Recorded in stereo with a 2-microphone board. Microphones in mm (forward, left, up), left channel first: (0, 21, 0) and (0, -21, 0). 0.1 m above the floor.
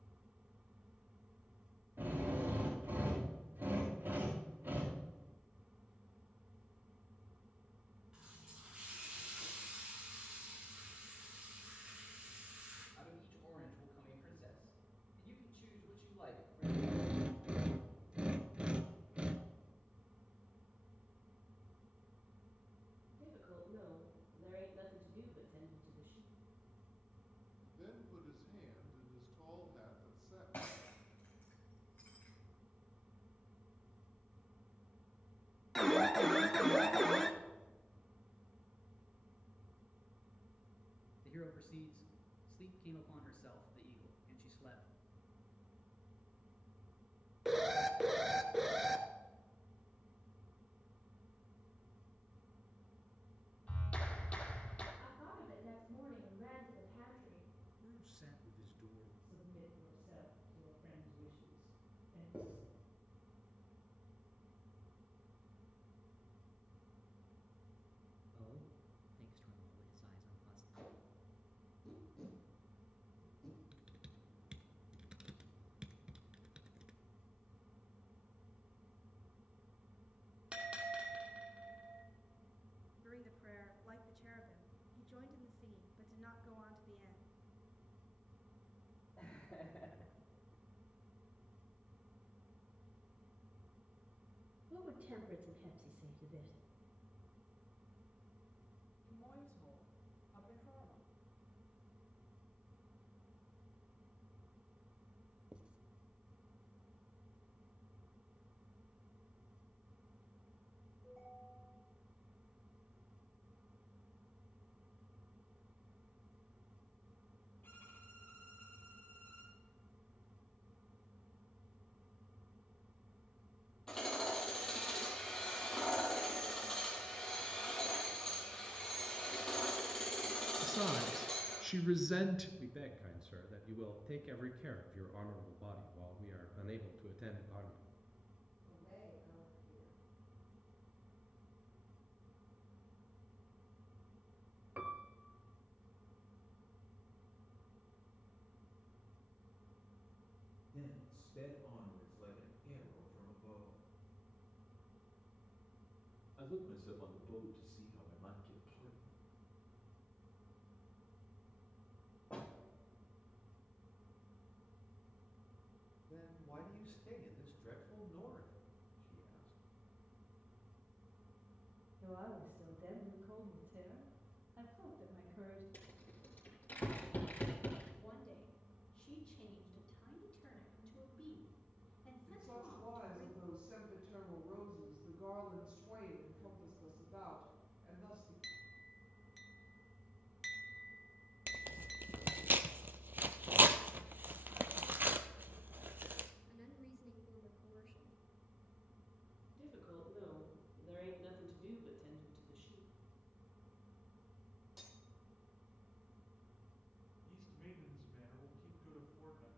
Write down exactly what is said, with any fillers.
Out of each orange will come a princess, and you can choose which you like for your wedding. Difficult, no. There ain't nothing to do but tend to the sheep. Then put his hand in his tall hat that's satin. The hero proceeds. Sleep came upon herself, the eagle, and she slept. I thought of it next morning and ran to the pantry. Scrooge sat with his door. Submit yourself to your friend's wishes, and listen. Oh, thinks Trelawney with his eyes on Puzzle. During the prayer, like the cherubim, he joined in the singing, but did not go on to the end. What would Temperance and Pepsi say to this? In Moinsmore, up in Harlem. Besides, she resent. We beg, kind sir, that you will take every care of your honorable body while we are unable to attend on you. Away out of here. Then sped onwards like an arrow from a bow. I looked myself on the boat to see how I might get pardon. Then why do you stay in this dreadful north? She asked. Though I was still deadly cold with terror, I felt that my courage... One day, she changed a tiny turnip into a bee, and sent him off to bring... In such wise of those sempiternal roses, the garlands twain encompassed us about, and thus the... An unreasoning form of coercion. Difficult, no. There ain't nothing to do but tend to the sheep. East Maintenance Manor will keep good a fortnight.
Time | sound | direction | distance
2.0 | a drill | 80° right | 5 m
8.1 | a running tap | 25° right (ahead or behind) | 6.5 m
13.0 | a man speaking | 40° left (ahead or behind) | 7 m
16.6 | a drill | 30° right (ahead or behind) | 0.7 m
23.1 | a woman speaking | 60° right (ahead or behind) | 4.5 m
27.6 | a man speaking | 5° right (ahead or behind) | 3 m
30.5 | breaking glass | 65° left (ahead or behind) | 5 m
35.8 | an alarm | 5° left (ahead or behind) | 0.8 m
41.2 | a man speaking | 30° left (ahead or behind) | 1.6 m
47.5 | an alarm | 10° right (ahead or behind) | 0.9 m
53.7 | a clap | 35° left (ahead or behind) | 3 m
55.0 | a woman speaking | 20° right (ahead or behind) | 5 m
57.8 | a man speaking | 15° right (ahead or behind) | 1.3 m
59.2 | a woman speaking | 35° right (ahead or behind) | 4.5 m
62.3 | writing | 40° right (ahead or behind) | 6.5 m
68.3 | a man speaking | 25° right (ahead or behind) | 1.3 m
70.7 | tape being pulled | 10° left (ahead or behind) | 4.5 m
73.7 | typing on a keyboard | 25° right (ahead or behind) | 0.7 m
80.5 | a bell | 35° right (ahead or behind) | 2.5 m
83.0 | a woman speaking | 5° right (ahead or behind) | 1.1 m
89.2 | laughter | 35° left (ahead or behind) | 3 m
94.7 | a woman speaking | 45° right (ahead or behind) | 2.5 m
99.0 | a woman speaking | 60° left (ahead or behind) | 3 m
105.5 | writing | 30° right (ahead or behind) | 0.7 m
111.0 | a ringtone | 5° right (ahead or behind) | 4.5 m
117.6 | a violin | 60° left (ahead or behind) | 3 m
123.9 | hammering | 15° left (ahead or behind) | 3 m
130.6 | a woman speaking | 10° right (ahead or behind) | 1.1 m
132.6 | a man speaking | 25° right (ahead or behind) | 1.2 m
138.7 | a woman speaking | 5° left (ahead or behind) | 5.5 m
144.8 | a piano | 45° right (ahead or behind) | 0.9 m
150.7 | a man speaking | 20° left (ahead or behind) | 4.5 m
156.4 | a man speaking | 15° left (ahead or behind) | 6.5 m
162.3 | a door slam | 35° left (ahead or behind) | 6.5 m
166.1 | a man speaking | 40° left (ahead or behind) | 4 m
172.0 | a woman speaking | 55° right (ahead or behind) | 4 m
175.7 | a rattle | 60° left (ahead or behind) | 4 m
178.0 | a woman speaking | 25° left (ahead or behind) | 4.5 m
182.3 | a woman speaking | 30° right (ahead or behind) | 5 m
188.4 | a clink | centre (ahead or behind) | 1.1 m
191.5 | tearing paper | 60° right (ahead or behind) | 0.6 m
196.5 | a woman speaking | 5° right (ahead or behind) | 2.0 m
199.5 | a woman speaking | 15° right (ahead or behind) | 3 m
204.8 | cutlery clinking | 10° right (ahead or behind) | 2.5 m
207.2 | a man speaking | 15° left (ahead or behind) | 6.5 m